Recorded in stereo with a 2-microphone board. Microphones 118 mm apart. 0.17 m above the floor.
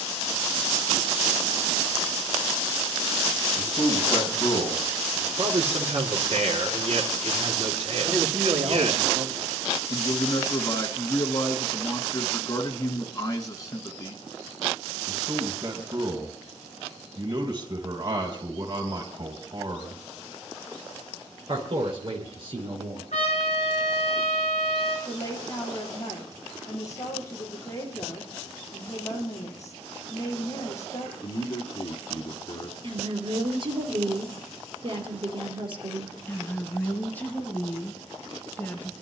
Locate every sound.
3.6 s a man speaking: 35° left (ahead or behind), 5.5 m
5.2 s a man speaking: 60° right (ahead or behind), 3 m
8.1 s a man speaking: 75° right (ahead or behind), 4 m
9.9 s a man speaking: 30° left (ahead or behind), 2 m
15.1 s a man speaking: 35° right (ahead or behind), 3.5 m
21.5 s a man speaking: 45° right (ahead or behind), 3 m
23.1 s a trumpet: 70° left (ahead or behind), 5 m
25.1 s a woman speaking: 30° left (ahead or behind), 4 m
31.2 s a man speaking: 40° left (ahead or behind), 1.6 m
32.8 s a woman speaking: 45° right (ahead or behind), 4 m
36.3 s a woman speaking: 15° left (ahead or behind), 1.9 m